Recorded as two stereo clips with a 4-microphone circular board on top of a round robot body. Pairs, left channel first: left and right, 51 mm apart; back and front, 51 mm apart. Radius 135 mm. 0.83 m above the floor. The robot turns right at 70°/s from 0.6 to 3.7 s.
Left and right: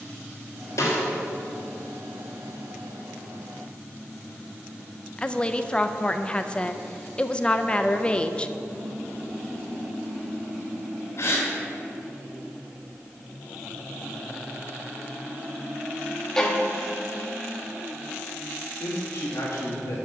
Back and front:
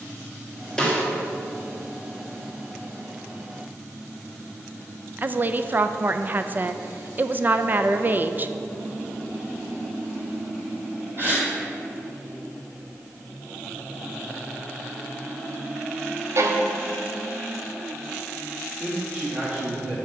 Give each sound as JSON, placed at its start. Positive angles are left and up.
{"t": 0.8, "sound": "a snare drum", "azimuth_deg": 105, "distance_m": 1.7}
{"t": 5.2, "sound": "a woman speaking", "azimuth_deg": 30, "distance_m": 0.6}
{"t": 11.2, "sound": "a gasp", "azimuth_deg": 55, "distance_m": 1.4}
{"t": 16.4, "sound": "a violin", "azimuth_deg": 15, "distance_m": 0.9}
{"t": 18.8, "sound": "a man speaking", "azimuth_deg": 55, "distance_m": 1.8}